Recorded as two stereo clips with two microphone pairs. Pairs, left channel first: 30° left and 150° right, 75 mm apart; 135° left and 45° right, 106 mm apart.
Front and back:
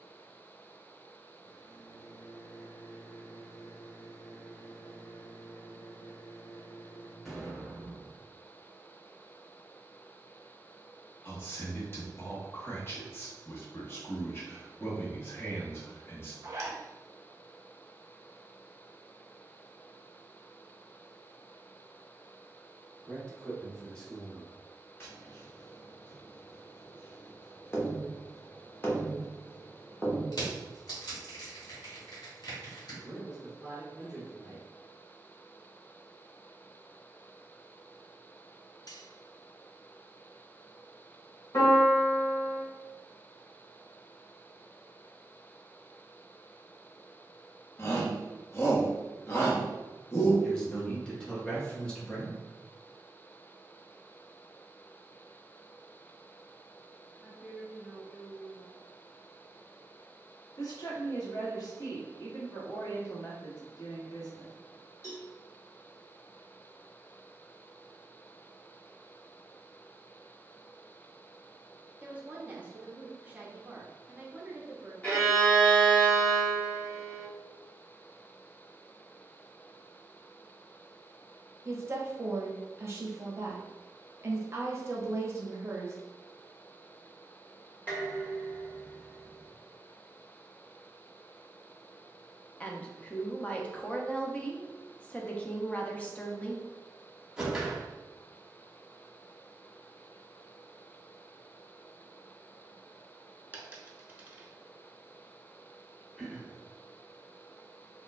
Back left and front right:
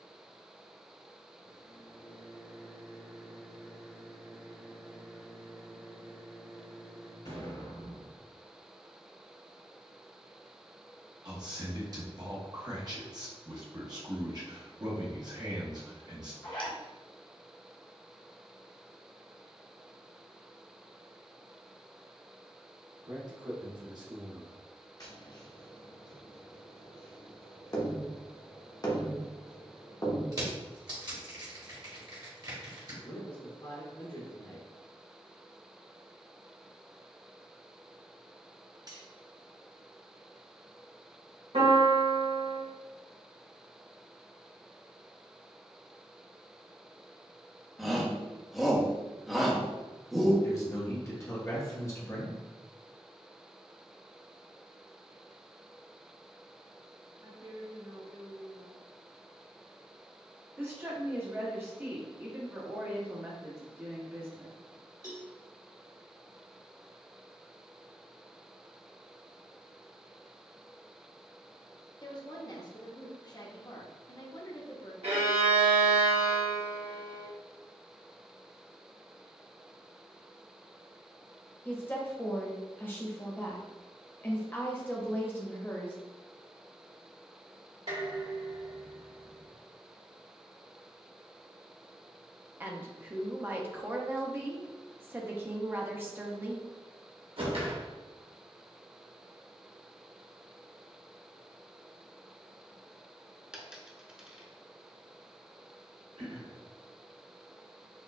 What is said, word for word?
I'll send it to Bob Cratchit's, whispered Scrooge, rubbing his hands and... Correct equipment for the schoolgirl. Where was the potted winter today? There's no need to telegraph for Mister Brown. There is no ill will. This struck me as rather steep, even for Oriental methods of doing business. There was one nest in the roof of Shaggy Park, and I wondered if the bird... He had stepped forward as she fell back, and his eyes still blazed into hers. "And who might Coronel be?" said the king rather sternly.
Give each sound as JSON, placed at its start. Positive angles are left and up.
{"t": 1.4, "sound": "a microwave", "azimuth_deg": 45, "distance_m": 1.1}
{"t": 7.2, "sound": "an explosion", "azimuth_deg": 115, "distance_m": 1.8}
{"t": 11.2, "sound": "a man speaking", "azimuth_deg": -15, "distance_m": 0.9}
{"t": 16.4, "sound": "a zipper", "azimuth_deg": 170, "distance_m": 0.7}
{"t": 23.1, "sound": "a man speaking", "azimuth_deg": -40, "distance_m": 0.8}
{"t": 25.0, "sound": "tapping", "azimuth_deg": 85, "distance_m": 0.8}
{"t": 30.3, "sound": "crushing", "azimuth_deg": 5, "distance_m": 1.4}
{"t": 33.0, "sound": "a man speaking", "azimuth_deg": 110, "distance_m": 1.7}
{"t": 38.9, "sound": "cutlery clinking", "azimuth_deg": 5, "distance_m": 0.6}
{"t": 41.5, "sound": "a piano", "azimuth_deg": -25, "distance_m": 1.1}
{"t": 47.8, "sound": "a shout", "azimuth_deg": 45, "distance_m": 0.7}
{"t": 50.4, "sound": "a man speaking", "azimuth_deg": 100, "distance_m": 0.9}
{"t": 57.2, "sound": "a woman speaking", "azimuth_deg": -30, "distance_m": 1.2}
{"t": 60.6, "sound": "a woman speaking", "azimuth_deg": 20, "distance_m": 1.2}
{"t": 65.0, "sound": "a cowbell", "azimuth_deg": 0, "distance_m": 1.5}
{"t": 72.0, "sound": "a woman speaking", "azimuth_deg": 155, "distance_m": 0.6}
{"t": 75.0, "sound": "a violin", "azimuth_deg": -40, "distance_m": 1.1}
{"t": 81.7, "sound": "a woman speaking", "azimuth_deg": -165, "distance_m": 0.7}
{"t": 87.9, "sound": "dishes clattering", "azimuth_deg": -35, "distance_m": 1.7}
{"t": 92.6, "sound": "a woman speaking", "azimuth_deg": -10, "distance_m": 0.5}
{"t": 97.4, "sound": "a whoosh", "azimuth_deg": -70, "distance_m": 0.8}
{"t": 103.5, "sound": "a dropped coin", "azimuth_deg": -115, "distance_m": 0.7}
{"t": 106.2, "sound": "throat clearing", "azimuth_deg": -50, "distance_m": 0.8}